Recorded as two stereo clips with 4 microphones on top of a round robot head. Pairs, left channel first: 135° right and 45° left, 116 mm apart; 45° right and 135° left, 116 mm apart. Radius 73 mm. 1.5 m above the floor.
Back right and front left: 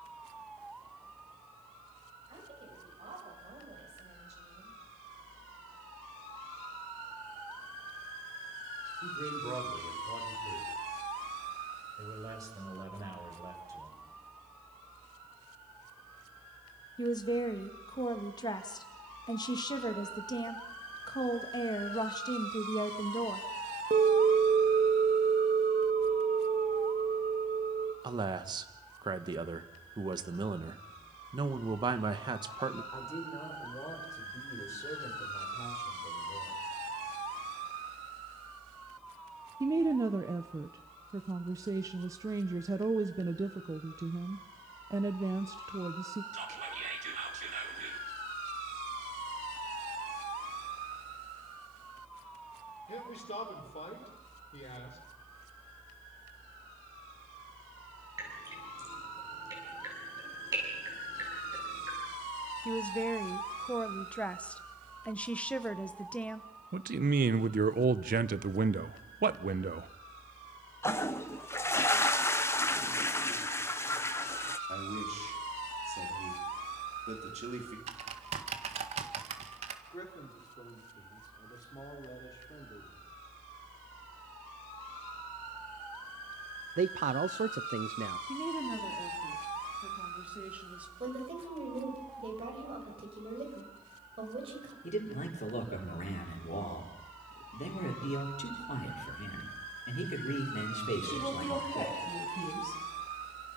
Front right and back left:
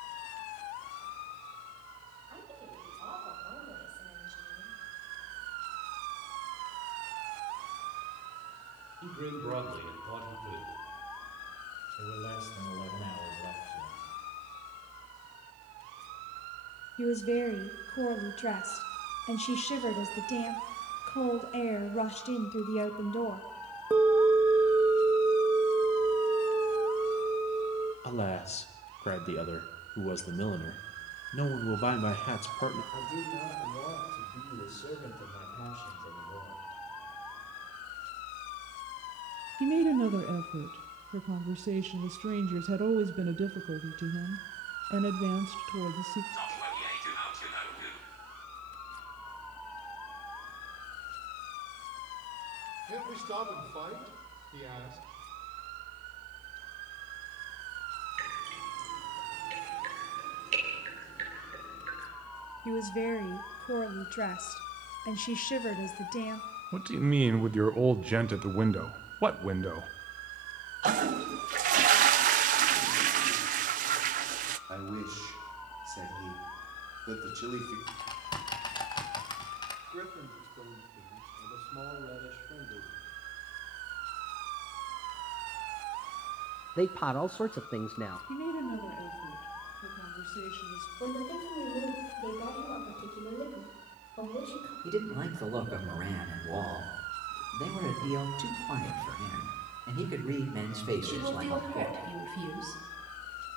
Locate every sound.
2.3 s a woman speaking: 90° left, 9.5 m; by 4.8 s 75° left, 7.5 m
9.0 s a man speaking: 110° left, 6.5 m
12.0 s a man speaking: 20° right, 7 m
17.0 s a woman speaking: 80° right, 2 m
23.9 s a bell: 60° left, 1.8 m
28.0 s a man speaking: 10° right, 1.5 m
32.9 s a man speaking: 70° right, 6 m
39.6 s a woman speaking: 110° left, 0.9 m
46.3 s whispering: 20° left, 4 m
52.9 s a man speaking: 175° right, 5 m
58.2 s dripping: 110° left, 7.5 m
62.6 s a woman speaking: 55° right, 1.0 m
66.7 s a man speaking: 55° left, 0.8 m
70.8 s a toilet flushing: 155° left, 0.7 m
74.7 s a man speaking: 75° left, 4.5 m
77.9 s typing on a keyboard: 10° left, 1.9 m
79.9 s a man speaking: 165° left, 4.5 m
86.8 s a man speaking: 35° left, 0.5 m
88.3 s a woman speaking: 35° right, 3 m
91.0 s a woman speaking: straight ahead, 6.5 m
94.8 s a man speaking: 165° right, 4.5 m
101.0 s a woman speaking: 155° left, 8 m